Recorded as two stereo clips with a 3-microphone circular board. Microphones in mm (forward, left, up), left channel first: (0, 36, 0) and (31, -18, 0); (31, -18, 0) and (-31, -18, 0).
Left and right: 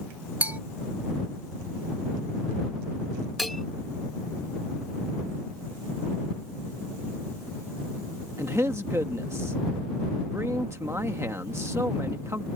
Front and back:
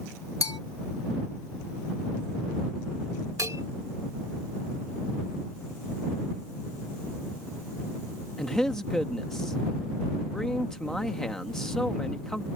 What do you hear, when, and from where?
0.4 s a bell: straight ahead
3.4 s a bell: 155° right
8.4 s a man speaking: 80° right